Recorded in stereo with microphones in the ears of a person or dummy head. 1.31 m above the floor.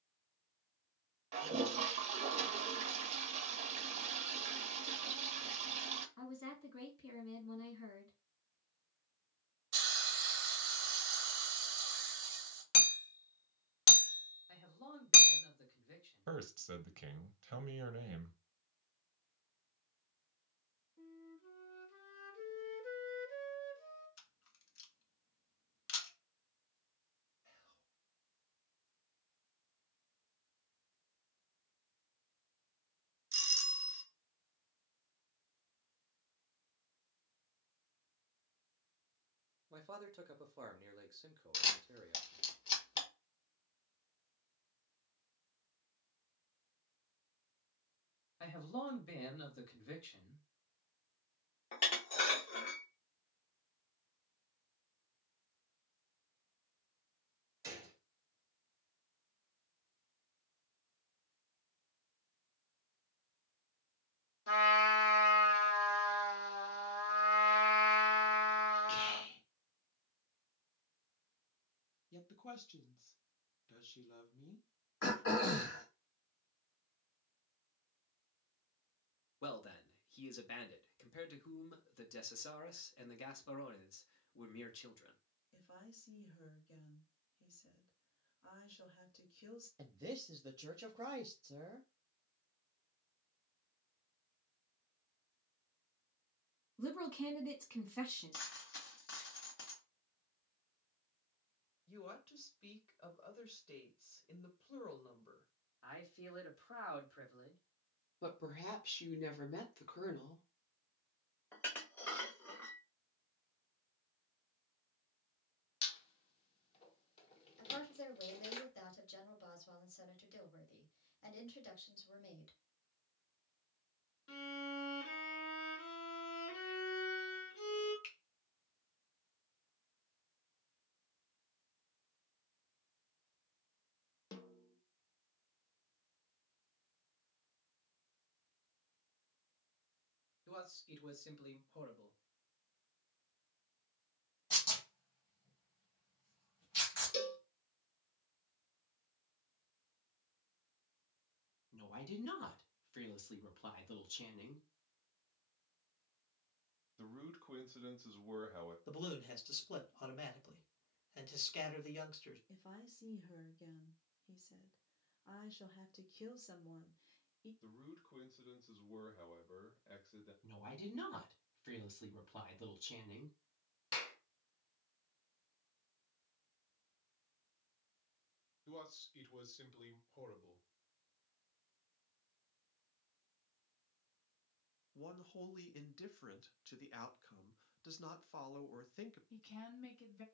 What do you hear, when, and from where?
1.3 s a toilet flushing: 40° right (ahead or behind), 0.5 m
6.2 s a woman speaking: 80° left, 1.8 m
9.7 s a hiss: 70° right (ahead or behind), 0.6 m
12.7 s hammering: 65° left (ahead or behind), 1.1 m
14.5 s a man speaking: 75° left (ahead or behind), 1.4 m
16.3 s a man speaking: 75° right (ahead or behind), 0.7 m
21.0 s a flute: 65° left (ahead or behind), 1.1 m
24.2 s a camera shutter: 70° left (ahead or behind), 0.8 m
27.4 s whispering: 65° left (ahead or behind), 1.3 m
33.3 s a doorbell: 15° right (ahead or behind), 0.8 m
39.7 s a man speaking: 20° right (ahead or behind), 0.5 m
41.5 s a camera shutter: 25° left (ahead or behind), 0.8 m
48.4 s a man speaking: 70° left (ahead or behind), 1.4 m
51.7 s dishes clattering: 40° left (ahead or behind), 0.7 m
57.6 s a gunshot: 20° right (ahead or behind), 0.6 m
64.5 s a trumpet: 70° left (ahead or behind), 1.4 m
68.9 s whispering: 70° left (ahead or behind), 0.5 m
72.1 s a woman speaking: 50° left (ahead or behind), 0.7 m
75.0 s throat clearing: 75° left (ahead or behind), 1.4 m
79.4 s a man speaking: 75° left (ahead or behind), 0.8 m
85.5 s a woman speaking: 80° left, 1.4 m
89.8 s a man speaking: 20° right (ahead or behind), 0.6 m
96.8 s a woman speaking: 10° left (ahead or behind), 0.9 m
98.3 s a dropped coin: 60° left (ahead or behind), 1.1 m
101.9 s a woman speaking: 30° left (ahead or behind), 1.0 m
105.8 s a man speaking: 85° left, 1.3 m
108.2 s a woman speaking: 50° left (ahead or behind), 0.9 m
111.5 s dishes clattering: 10° left (ahead or behind), 0.7 m
115.8 s a squeak: 30° left (ahead or behind), 0.8 m
117.6 s a woman speaking: 75° left (ahead or behind), 1.6 m
124.3 s a violin: 65° left (ahead or behind), 1.5 m
128.0 s a finger snap: 40° left (ahead or behind), 0.5 m
134.3 s a snare drum: 20° left (ahead or behind), 0.8 m
140.5 s a man speaking: 80° left, 1.3 m
144.5 s tearing paper: 25° left (ahead or behind), 1.2 m
147.1 s a cowbell: 55° left (ahead or behind), 1.2 m
151.7 s a woman speaking: 85° left, 1.1 m
157.0 s a man speaking: 5° right (ahead or behind), 0.6 m
158.9 s a man speaking: 55° left (ahead or behind), 1.1 m
162.5 s a woman speaking: 20° left (ahead or behind), 0.7 m
167.6 s a man speaking: 25° left (ahead or behind), 0.8 m
170.4 s a woman speaking: 25° left (ahead or behind), 1.3 m
173.9 s a clap: 30° left (ahead or behind), 1.5 m
178.7 s a man speaking: 40° left (ahead or behind), 1.2 m
184.9 s a man speaking: 70° left (ahead or behind), 0.6 m
189.3 s a woman speaking: 85° left, 1.7 m